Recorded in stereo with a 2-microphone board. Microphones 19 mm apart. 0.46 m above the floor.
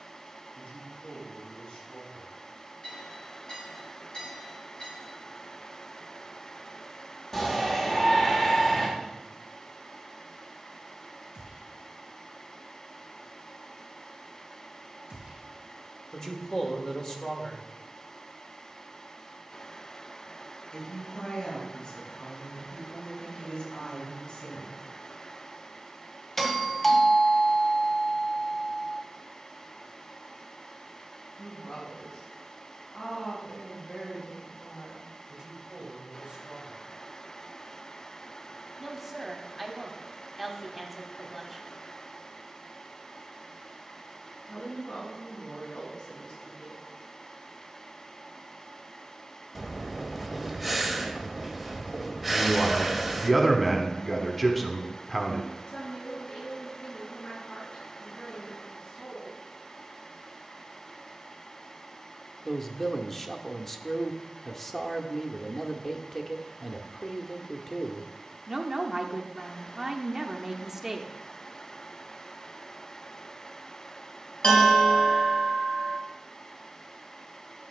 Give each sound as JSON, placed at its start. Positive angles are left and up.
{"t": 0.6, "sound": "a man speaking", "side_deg": 70, "distance_m": 3.0}
{"t": 2.8, "sound": "a clink", "side_deg": 35, "distance_m": 4.5}
{"t": 7.3, "sound": "a shout", "side_deg": 20, "distance_m": 1.7}
{"t": 11.3, "sound": "a gunshot", "side_deg": -55, "distance_m": 4.0}
{"t": 16.1, "sound": "a man speaking", "side_deg": 30, "distance_m": 1.4}
{"t": 20.7, "sound": "a woman speaking", "side_deg": 60, "distance_m": 4.5}
{"t": 26.4, "sound": "a doorbell", "side_deg": 15, "distance_m": 1.5}
{"t": 31.4, "sound": "a woman speaking", "side_deg": 40, "distance_m": 2.5}
{"t": 35.3, "sound": "a man speaking", "side_deg": -35, "distance_m": 2.5}
{"t": 38.8, "sound": "a woman speaking", "side_deg": -5, "distance_m": 1.1}
{"t": 44.5, "sound": "a woman speaking", "side_deg": 75, "distance_m": 4.5}
{"t": 49.5, "sound": "breathing", "side_deg": 0, "distance_m": 1.0}
{"t": 52.3, "sound": "a man speaking", "side_deg": 5, "distance_m": 1.2}
{"t": 55.7, "sound": "a woman speaking", "side_deg": 75, "distance_m": 4.0}
{"t": 62.5, "sound": "a man speaking", "side_deg": 20, "distance_m": 0.7}
{"t": 68.5, "sound": "a woman speaking", "side_deg": -15, "distance_m": 0.7}
{"t": 74.4, "sound": "a bell", "side_deg": 50, "distance_m": 2.0}